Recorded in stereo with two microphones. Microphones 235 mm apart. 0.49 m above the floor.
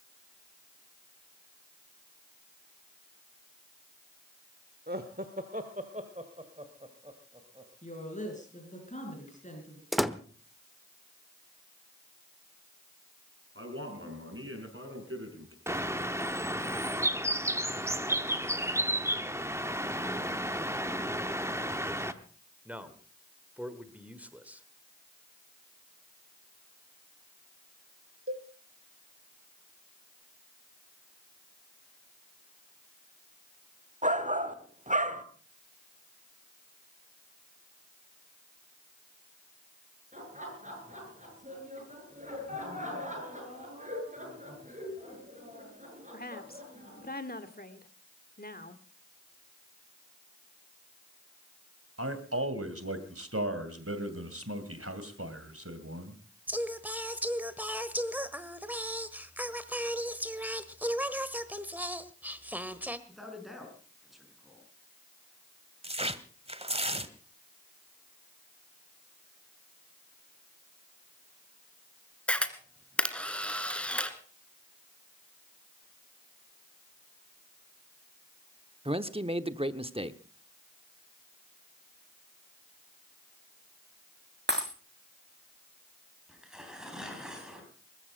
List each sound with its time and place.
4.9 s laughter: 45° right (ahead or behind), 1.1 m; by 7.7 s 20° right (ahead or behind), 2.5 m
7.8 s a woman speaking: 30° left (ahead or behind), 5.5 m
9.9 s a door slam: centre (ahead or behind), 0.9 m
13.6 s a man speaking: 60° right (ahead or behind), 6 m
15.7 s a bird: 10° right (ahead or behind), 0.9 m
22.6 s a man speaking: 5° right (ahead or behind), 1.8 m
28.3 s a cowbell: 60° right (ahead or behind), 3 m
34.0 s a shout: 30° right (ahead or behind), 1.4 m
40.1 s laughter: 30° right (ahead or behind), 7.5 m
46.1 s a woman speaking: 40° left (ahead or behind), 1.6 m
52.0 s a man speaking: 70° right (ahead or behind), 2.5 m
56.5 s singing: 5° right (ahead or behind), 1.1 m
63.1 s a man speaking: centre (ahead or behind), 5.5 m
65.8 s tearing paper: 25° right (ahead or behind), 1.0 m
72.3 s a camera shutter: 5° left (ahead or behind), 1.5 m
78.8 s a man speaking: 25° right (ahead or behind), 0.9 m
84.5 s breaking glass: 45° right (ahead or behind), 6 m
86.3 s tearing paper: centre (ahead or behind), 4.5 m